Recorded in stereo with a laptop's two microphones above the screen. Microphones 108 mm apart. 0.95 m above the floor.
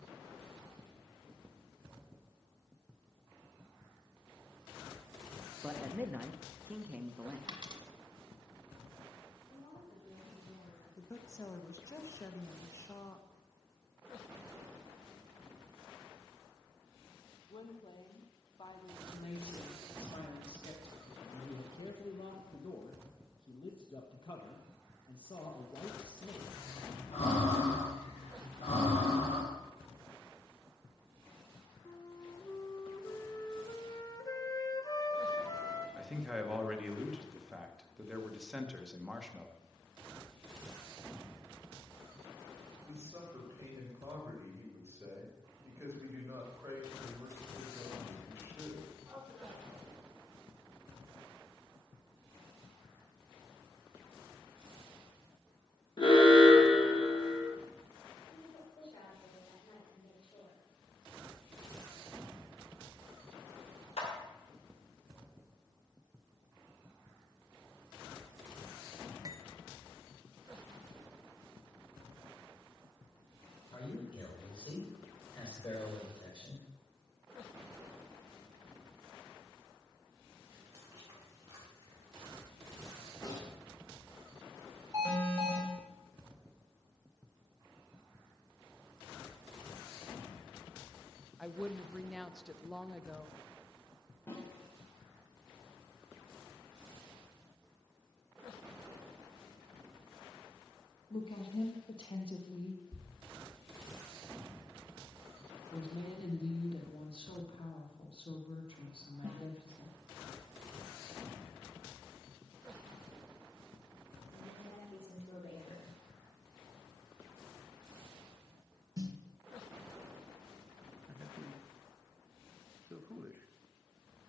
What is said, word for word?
But at midnight, King came to land. The bookseller was just shutting up his shop. One day, five Mason tried to step. When he had carefully locked the door, he lifted up the cover and saw a white snake. I think I have already alluded to the fact that there were dissenters in Marshmallow. We suffer pain and poverty, he would say, because we do not pray to the merciful God as we should. Are you ill, Lucy? Asked Beryl with affection. I wouldn't have renounced it long ago. Look at him attentively. Was man indeed at once so powerful, so virtuous and magnificent? Amanda hastened to obey her. I have been so foolish.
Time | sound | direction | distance
5.6 | a man speaking | 15° right (ahead or behind) | 0.8 m
7.5 | a dropped coin | 45° right (ahead or behind) | 1.1 m
9.5 | a woman speaking | 55° left (ahead or behind) | 5 m
11.0 | a woman speaking | 30° left (ahead or behind) | 0.9 m
17.5 | a woman speaking | 50° left (ahead or behind) | 1.5 m
19.1 | a woman speaking | 70° left (ahead or behind) | 2 m
21.2 | a man speaking | 50° left (ahead or behind) | 1.0 m
26.5 | breathing | 80° left | 3 m
31.9 | a flute | 35° left (ahead or behind) | 0.9 m
36.0 | a man speaking | 5° right (ahead or behind) | 1.6 m
42.9 | a man speaking | 25° right (ahead or behind) | 4.5 m
49.0 | a man speaking | 20° right (ahead or behind) | 7 m
56.0 | an alarm | 50° left (ahead or behind) | 2 m
58.3 | a woman speaking | 60° left (ahead or behind) | 4 m
64.0 | a clap | 85° left | 3 m
69.2 | cutlery clinking | 35° right (ahead or behind) | 0.7 m
73.7 | a man speaking | 50° left (ahead or behind) | 4.5 m
80.4 | footsteps | 25° right (ahead or behind) | 6.5 m
83.2 | a snare drum | 35° left (ahead or behind) | 4 m
84.9 | an alarm | 35° right (ahead or behind) | 7 m
91.4 | a woman speaking | centre (ahead or behind) | 0.6 m
94.3 | a snare drum | 20° left (ahead or behind) | 5 m
101.1 | a woman speaking | 60° left (ahead or behind) | 1.4 m
102.9 | a thud | 20° right (ahead or behind) | 0.7 m
105.7 | a woman speaking | 60° left (ahead or behind) | 1.7 m
109.2 | a snare drum | 15° right (ahead or behind) | 7 m
114.3 | a woman speaking | 75° left (ahead or behind) | 2.5 m
119.0 | a snare drum | 35° right (ahead or behind) | 1.2 m
121.1 | a man speaking | 20° right (ahead or behind) | 0.8 m